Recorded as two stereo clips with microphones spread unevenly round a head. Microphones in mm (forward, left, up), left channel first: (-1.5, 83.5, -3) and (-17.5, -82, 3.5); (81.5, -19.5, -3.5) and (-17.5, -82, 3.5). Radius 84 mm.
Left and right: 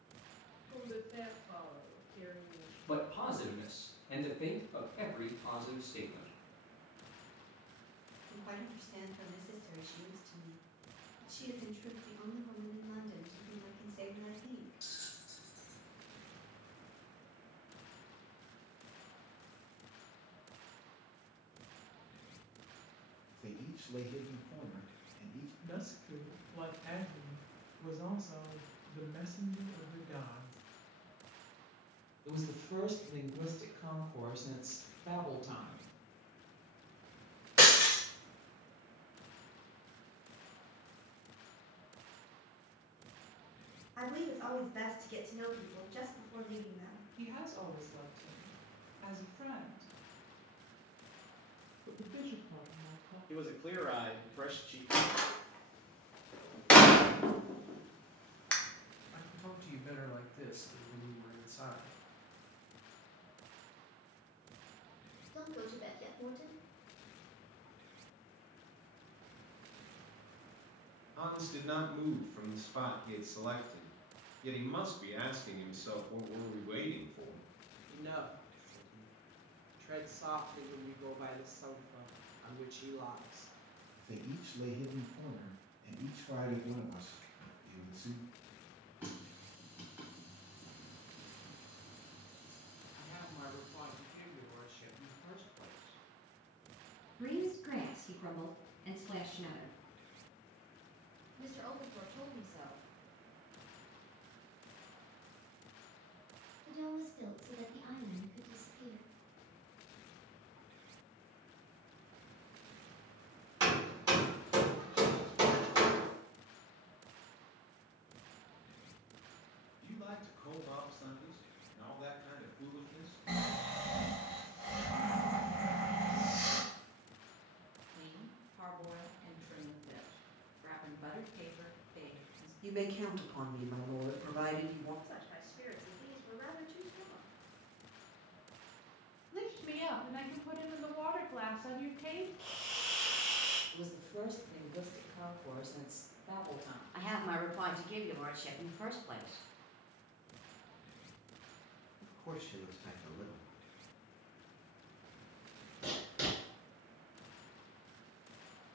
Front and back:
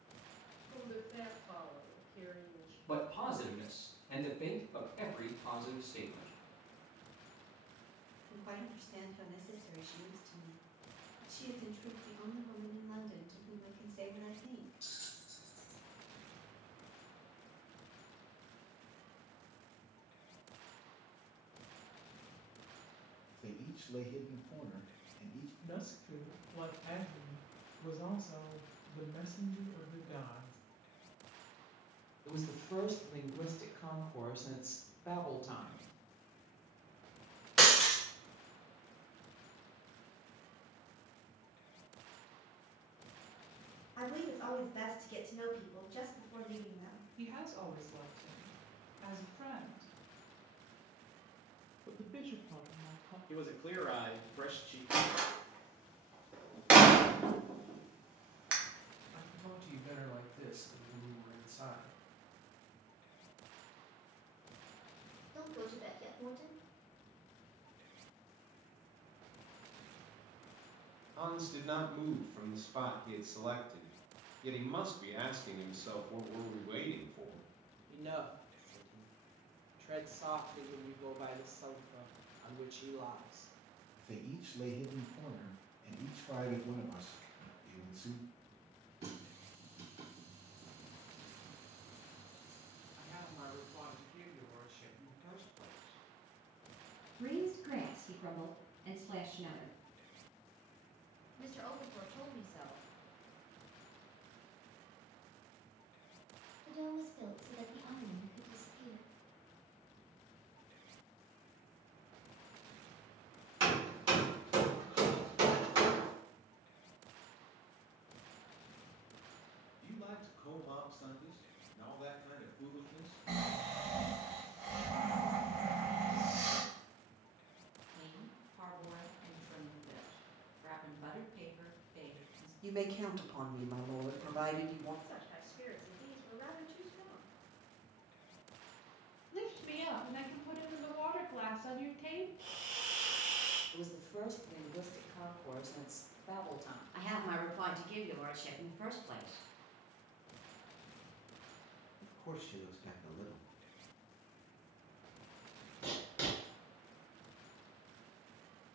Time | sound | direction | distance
0.7 | a woman speaking | 15° right | 1.3 m
2.9 | a man speaking | 40° left | 1.3 m
8.3 | a woman speaking | 135° right | 1.2 m
14.8 | a bell | 65° left | 1.1 m
23.3 | a man speaking | 10° right | 0.6 m
25.6 | a woman speaking | 10° right | 0.8 m
32.2 | a woman speaking | 40° right | 0.9 m
37.6 | breaking glass | 60° right | 1.4 m
44.0 | a woman speaking | 5° right | 1.6 m
47.2 | a woman speaking | 140° right | 0.9 m
51.9 | a woman speaking | 70° right | 0.5 m
53.3 | a man speaking | straight ahead | 0.9 m
54.9 | a door slam | 160° left | 0.5 m
59.1 | a man speaking | 165° left | 0.8 m
65.3 | a woman speaking | 145° left | 0.7 m
71.2 | a man speaking | 95° right | 0.8 m
77.9 | a woman speaking | 115° right | 0.7 m
84.0 | a man speaking | 70° right | 0.7 m
87.2 | a splash | 175° right | 1.1 m
89.0 | a running tap | 170° right | 1.5 m
93.0 | a woman speaking | 130° left | 0.6 m
97.2 | a woman speaking | 175° right | 1.5 m
101.4 | a woman speaking | 45° right | 0.7 m
106.7 | a woman speaking | 115° right | 1.5 m
113.6 | hammering | 150° right | 1.5 m
119.8 | a man speaking | 10° left | 0.9 m
123.3 | snoring | 160° right | 1.2 m
127.9 | a woman speaking | 115° right | 0.9 m
132.6 | a woman speaking | 90° right | 0.8 m
135.0 | a woman speaking | 25° left | 0.9 m
139.3 | a woman speaking | straight ahead | 0.5 m
142.4 | a hiss | 175° left | 0.7 m
143.7 | a woman speaking | 30° right | 0.9 m
146.9 | a woman speaking | 175° right | 0.7 m
152.0 | a man speaking | straight ahead | 0.5 m
155.8 | writing | 30° right | 1.8 m